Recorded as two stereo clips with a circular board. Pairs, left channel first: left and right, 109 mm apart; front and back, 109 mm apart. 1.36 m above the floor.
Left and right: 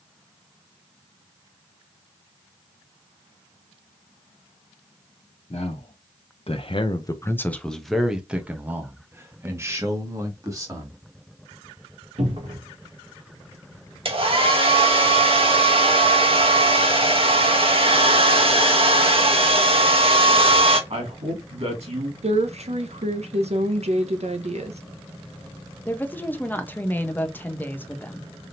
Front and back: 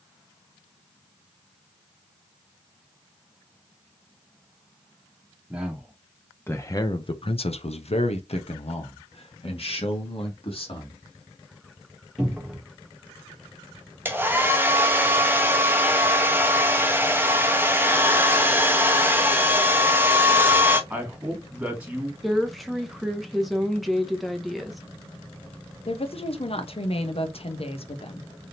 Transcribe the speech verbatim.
Now, the hair of the princess was very thick and long, and shone like the sun. I hope that you serve to recruit his own jaded ideas. Their visitors were not to remain above ten days with them.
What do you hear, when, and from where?
5.5 s a man speaking: 100° left, 1.0 m; by 11.0 s 30° right, 2.5 m
12.2 s a cupboard door: 90° right, 1.9 m
14.1 s a hair dryer: 110° right, 0.9 m
20.9 s a woman speaking: 105° right, 2 m
22.2 s a woman speaking: 90° right, 0.9 m
25.9 s a woman speaking: 15° left, 0.9 m